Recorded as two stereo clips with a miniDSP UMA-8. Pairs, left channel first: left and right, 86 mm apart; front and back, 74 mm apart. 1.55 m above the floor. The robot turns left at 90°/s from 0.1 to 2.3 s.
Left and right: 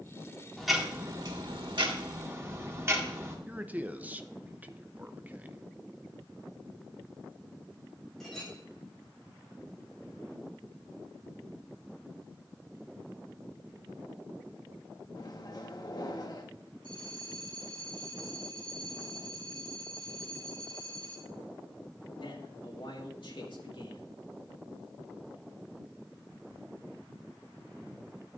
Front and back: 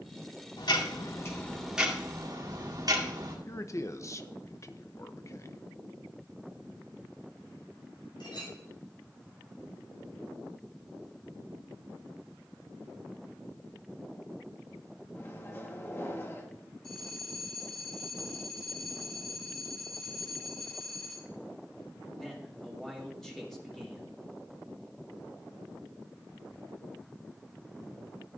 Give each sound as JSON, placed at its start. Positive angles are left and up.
{"t": 0.6, "sound": "ticking", "azimuth_deg": 10, "distance_m": 1.8}
{"t": 3.5, "sound": "a man speaking", "azimuth_deg": -25, "distance_m": 0.7}
{"t": 8.2, "sound": "a clink", "azimuth_deg": 5, "distance_m": 6.5}
{"t": 15.2, "sound": "a microwave", "azimuth_deg": 55, "distance_m": 1.3}
{"t": 16.8, "sound": "a bell", "azimuth_deg": -85, "distance_m": 3.5}
{"t": 22.2, "sound": "a man speaking", "azimuth_deg": 85, "distance_m": 2.5}